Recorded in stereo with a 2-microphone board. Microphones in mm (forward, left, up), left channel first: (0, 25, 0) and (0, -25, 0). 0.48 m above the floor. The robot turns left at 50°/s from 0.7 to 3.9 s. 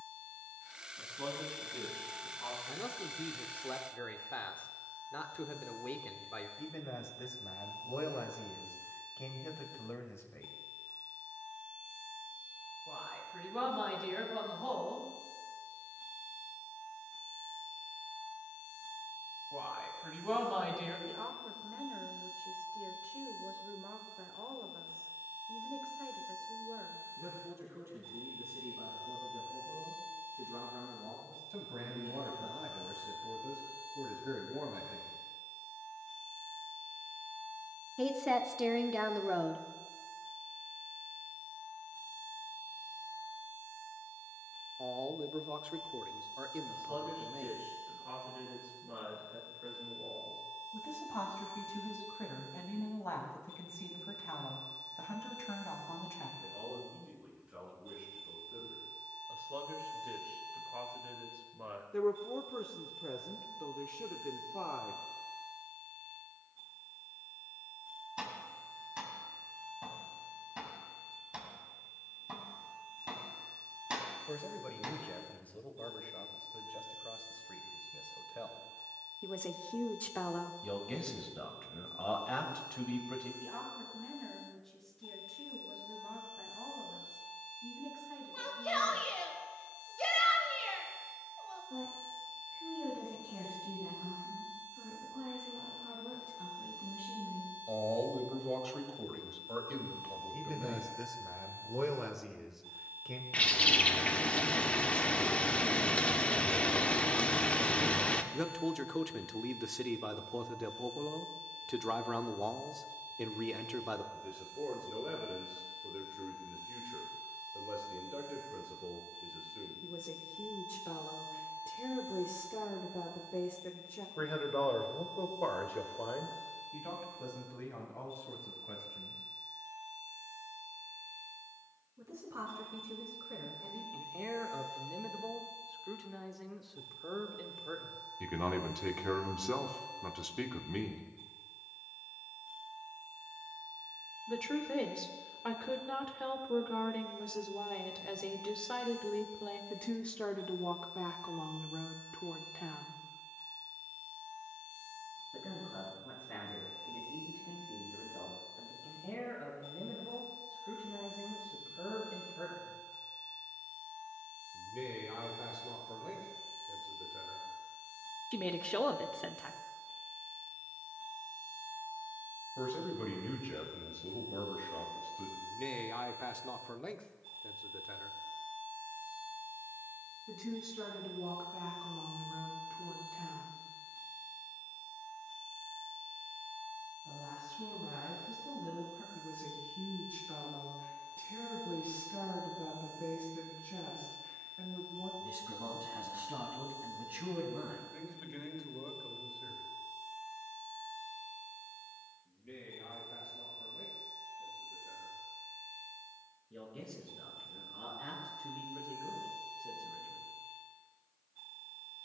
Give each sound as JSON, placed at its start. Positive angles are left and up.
{"t": 1.0, "sound": "a man speaking", "azimuth_deg": -165, "distance_m": 5.0}
{"t": 2.7, "sound": "a man speaking", "azimuth_deg": 125, "distance_m": 0.9}
{"t": 6.6, "sound": "a man speaking", "side_deg": 65, "distance_m": 1.8}
{"t": 12.9, "sound": "a woman speaking", "side_deg": 10, "distance_m": 3.5}
{"t": 19.5, "sound": "a woman speaking", "side_deg": 5, "distance_m": 3.0}
{"t": 21.1, "sound": "a woman speaking", "side_deg": -55, "distance_m": 1.5}
{"t": 27.2, "sound": "a man speaking", "side_deg": -75, "distance_m": 5.5}
{"t": 31.5, "sound": "a man speaking", "side_deg": -65, "distance_m": 2.5}
{"t": 38.0, "sound": "a woman speaking", "side_deg": -10, "distance_m": 0.8}
{"t": 44.8, "sound": "a man speaking", "side_deg": -20, "distance_m": 0.7}
{"t": 46.7, "sound": "a man speaking", "side_deg": -35, "distance_m": 6.5}
{"t": 50.7, "sound": "a woman speaking", "side_deg": 65, "distance_m": 2.5}
{"t": 56.4, "sound": "a man speaking", "side_deg": -25, "distance_m": 7.0}
{"t": 59.3, "sound": "a man speaking", "side_deg": -45, "distance_m": 1.9}
{"t": 61.9, "sound": "a woman speaking", "side_deg": 25, "distance_m": 0.9}
{"t": 68.2, "sound": "tapping", "side_deg": -20, "distance_m": 2.0}
{"t": 74.3, "sound": "a man speaking", "side_deg": 35, "distance_m": 1.6}
{"t": 79.2, "sound": "a woman speaking", "side_deg": 30, "distance_m": 0.8}
{"t": 80.6, "sound": "a man speaking", "side_deg": 20, "distance_m": 2.0}
{"t": 83.4, "sound": "a woman speaking", "side_deg": 5, "distance_m": 3.5}
{"t": 88.3, "sound": "a shout", "side_deg": 25, "distance_m": 3.0}
{"t": 91.7, "sound": "a woman speaking", "side_deg": -40, "distance_m": 6.5}
{"t": 97.7, "sound": "a man speaking", "side_deg": -10, "distance_m": 1.9}
{"t": 100.3, "sound": "a man speaking", "side_deg": -10, "distance_m": 1.1}
{"t": 103.3, "sound": "a bird", "side_deg": 30, "distance_m": 0.6}
{"t": 108.3, "sound": "a man speaking", "side_deg": -5, "distance_m": 0.7}
{"t": 114.1, "sound": "a man speaking", "side_deg": -35, "distance_m": 1.3}
{"t": 119.8, "sound": "a woman speaking", "side_deg": 50, "distance_m": 1.1}
{"t": 124.2, "sound": "a man speaking", "side_deg": 55, "distance_m": 1.3}
{"t": 126.7, "sound": "a man speaking", "side_deg": 60, "distance_m": 3.0}
{"t": 132.0, "sound": "a woman speaking", "side_deg": -80, "distance_m": 5.0}
{"t": 133.9, "sound": "a man speaking", "side_deg": 0, "distance_m": 1.1}
{"t": 138.2, "sound": "a man speaking", "side_deg": -5, "distance_m": 1.0}
{"t": 144.3, "sound": "a woman speaking", "side_deg": 20, "distance_m": 1.5}
{"t": 149.7, "sound": "a woman speaking", "side_deg": 25, "distance_m": 0.7}
{"t": 155.3, "sound": "a man speaking", "side_deg": 30, "distance_m": 6.5}
{"t": 158.8, "sound": "a man speaking", "side_deg": 35, "distance_m": 7.0}
{"t": 164.5, "sound": "a man speaking", "side_deg": -30, "distance_m": 1.8}
{"t": 168.3, "sound": "a woman speaking", "side_deg": 20, "distance_m": 0.7}
{"t": 172.6, "sound": "a man speaking", "side_deg": 50, "distance_m": 2.5}
{"t": 175.4, "sound": "a man speaking", "side_deg": 25, "distance_m": 0.8}
{"t": 180.3, "sound": "a woman speaking", "side_deg": -15, "distance_m": 5.0}
{"t": 187.0, "sound": "a woman speaking", "side_deg": 0, "distance_m": 3.5}
{"t": 189.1, "sound": "a woman speaking", "side_deg": 35, "distance_m": 6.5}
{"t": 195.2, "sound": "a man speaking", "side_deg": -40, "distance_m": 3.5}
{"t": 197.9, "sound": "a man speaking", "side_deg": 0, "distance_m": 2.0}
{"t": 202.2, "sound": "a man speaking", "side_deg": 30, "distance_m": 8.0}
{"t": 206.5, "sound": "a man speaking", "side_deg": 15, "distance_m": 5.5}